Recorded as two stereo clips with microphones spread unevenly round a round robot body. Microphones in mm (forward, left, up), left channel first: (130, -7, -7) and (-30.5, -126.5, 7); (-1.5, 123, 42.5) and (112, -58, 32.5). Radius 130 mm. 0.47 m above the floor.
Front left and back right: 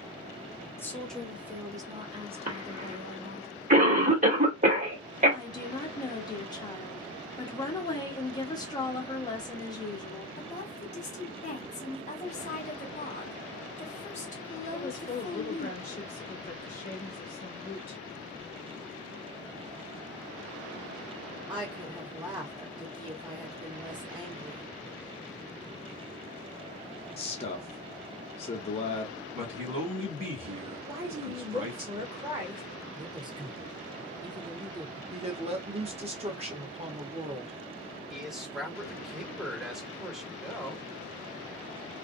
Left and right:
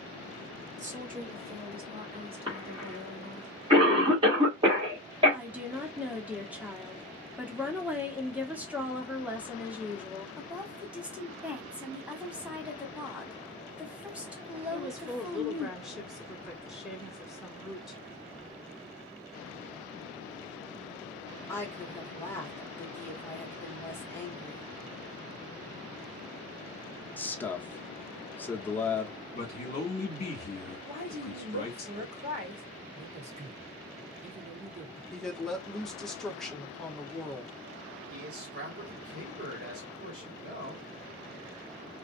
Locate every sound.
0.8 s a woman speaking: 30° right, 1.0 m; by 3.5 s 105° right, 1.7 m
2.5 s a cough: 110° right, 1.6 m
5.3 s a woman speaking: 10° left, 1.0 m
10.4 s a woman speaking: 20° left, 1.4 m
14.7 s a woman speaking: 20° left, 1.6 m
21.5 s a woman speaking: 175° right, 1.1 m
27.2 s a man speaking: 40° left, 0.9 m
29.3 s a man speaking: 175° left, 1.4 m
30.9 s a woman speaking: 75° right, 1.6 m
33.0 s a man speaking: 85° right, 0.9 m
35.1 s a woman speaking: 145° right, 0.8 m
38.1 s a man speaking: 55° right, 1.6 m